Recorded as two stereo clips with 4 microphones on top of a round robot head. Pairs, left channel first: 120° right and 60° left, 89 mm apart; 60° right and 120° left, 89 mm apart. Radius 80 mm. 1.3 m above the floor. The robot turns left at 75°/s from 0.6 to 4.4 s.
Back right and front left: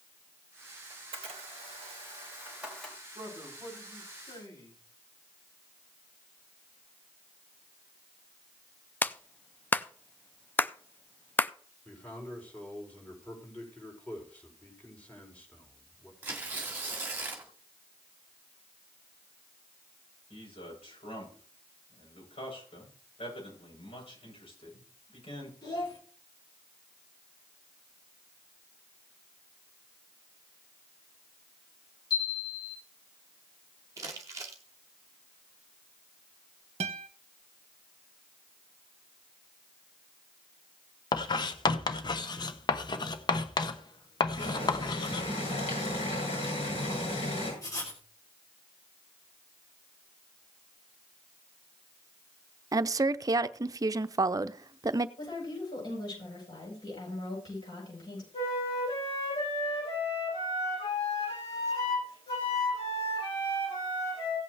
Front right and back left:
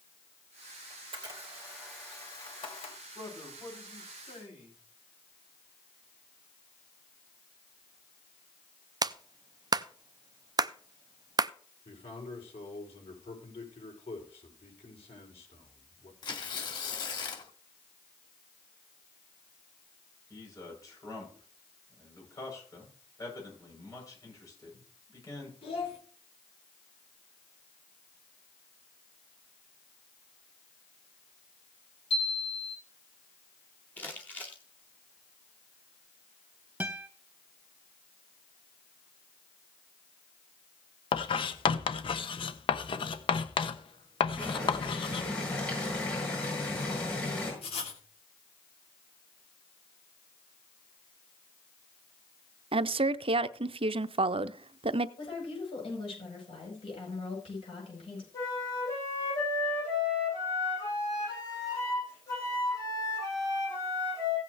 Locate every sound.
0.9 s a camera shutter: 110° left, 3.5 m; by 3.0 s 45° right, 3.5 m
3.1 s a man speaking: 15° left, 8.5 m; by 4.8 s 80° right, 8.5 m
9.0 s a clap: 170° left, 0.5 m
11.8 s a man speaking: 50° right, 6 m
16.2 s tearing paper: 10° right, 1.7 m
20.3 s a man speaking: 110° right, 8.5 m
25.6 s a child speaking: 80° right, 3.5 m
32.1 s a chime: 75° right, 6 m
34.0 s crumpling: 10° left, 0.9 m
36.8 s a guitar: 50° left, 0.7 m
41.1 s writing: 80° right, 1.0 m
44.4 s boiling: 130° right, 7 m
47.6 s writing: 70° right, 3.5 m
52.7 s a woman speaking: 110° left, 0.5 m
55.2 s a woman speaking: 80° right, 9 m
58.3 s a flute: 110° right, 10 m